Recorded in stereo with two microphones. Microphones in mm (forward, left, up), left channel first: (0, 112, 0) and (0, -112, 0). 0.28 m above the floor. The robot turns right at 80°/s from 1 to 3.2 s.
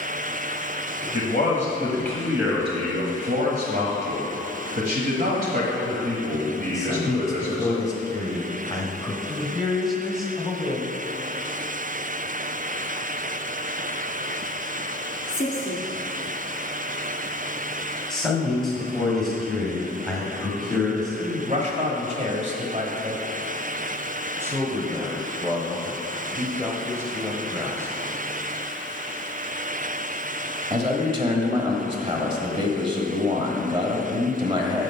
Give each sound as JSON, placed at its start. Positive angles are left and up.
{"t": 1.1, "sound": "a man speaking", "azimuth_deg": 95, "distance_m": 1.4}
{"t": 6.7, "sound": "a man speaking", "side_deg": 15, "distance_m": 1.3}
{"t": 9.3, "sound": "a woman speaking", "side_deg": 0, "distance_m": 1.4}
{"t": 15.3, "sound": "a woman speaking", "side_deg": 35, "distance_m": 3.0}
{"t": 18.1, "sound": "a man speaking", "side_deg": 0, "distance_m": 1.8}
{"t": 21.2, "sound": "a man speaking", "side_deg": -35, "distance_m": 1.2}
{"t": 24.4, "sound": "a man speaking", "side_deg": -10, "distance_m": 1.5}
{"t": 30.7, "sound": "a man speaking", "side_deg": -20, "distance_m": 1.3}